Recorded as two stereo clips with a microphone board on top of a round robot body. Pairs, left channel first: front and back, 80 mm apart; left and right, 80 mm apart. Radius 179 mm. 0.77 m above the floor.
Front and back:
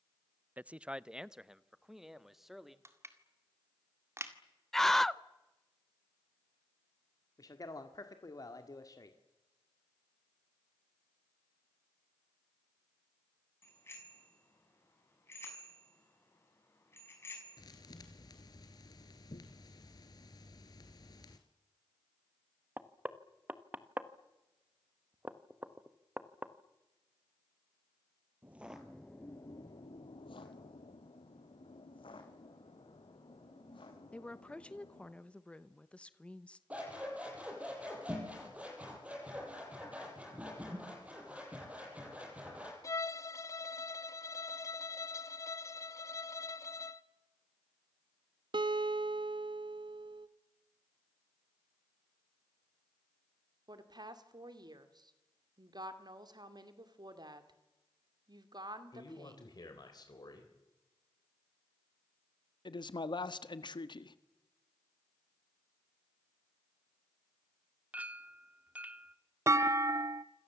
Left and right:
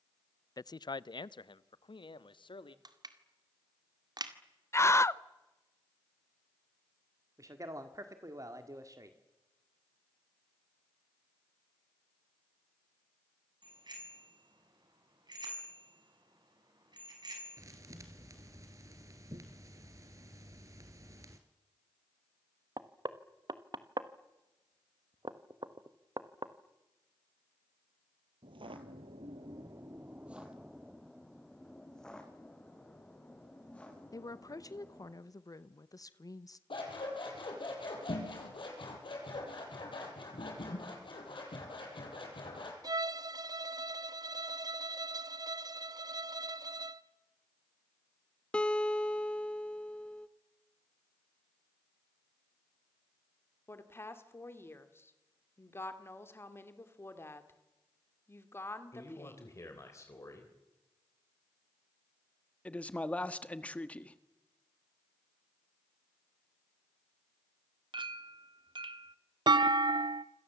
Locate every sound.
0.6 s a man speaking: 115° left, 0.5 m; by 2.8 s 95° left, 1.7 m
2.9 s crushing: 125° right, 2 m
4.7 s a scream: 85° left, 1.0 m
7.4 s a man speaking: 40° right, 1.8 m
13.6 s a bicycle bell: 60° right, 6 m
17.6 s a thud: 40° right, 1.9 m
22.8 s knocking: 115° right, 1.5 m
28.4 s footsteps: 110° right, 1.7 m; by 35.1 s 15° left, 8 m
34.1 s a woman speaking: 75° left, 1.2 m
36.7 s scissors: 105° left, 7.5 m
42.8 s a violin: 50° right, 0.8 m
48.5 s a guitar: 170° left, 0.9 m
53.7 s a woman speaking: 150° left, 2.5 m
58.9 s a man speaking: 35° left, 3.5 m
62.6 s a man speaking: 15° left, 1.6 m
67.9 s a clink: 105° right, 1.2 m
69.5 s a clunk: 125° right, 0.8 m